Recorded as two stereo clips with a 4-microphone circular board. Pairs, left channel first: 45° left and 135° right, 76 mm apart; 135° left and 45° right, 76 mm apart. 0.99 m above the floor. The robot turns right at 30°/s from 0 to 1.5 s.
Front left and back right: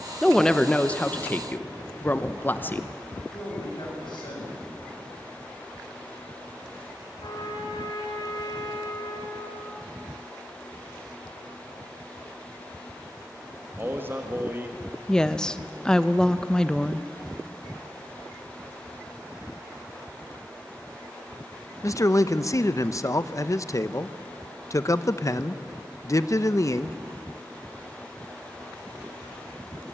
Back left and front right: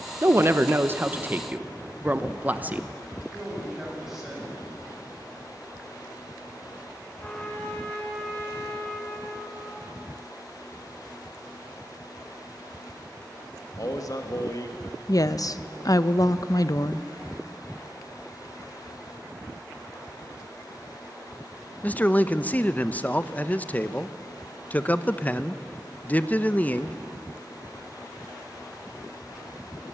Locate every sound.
0.2 s a woman speaking: 35° right, 0.8 m; by 2.9 s 5° left, 0.8 m
3.3 s a man speaking: 40° left, 8 m
7.2 s a trumpet: 65° left, 3.5 m
13.8 s a man speaking: 165° left, 1.8 m
15.1 s a woman speaking: 125° left, 0.7 m
21.8 s a man speaking: 70° left, 0.7 m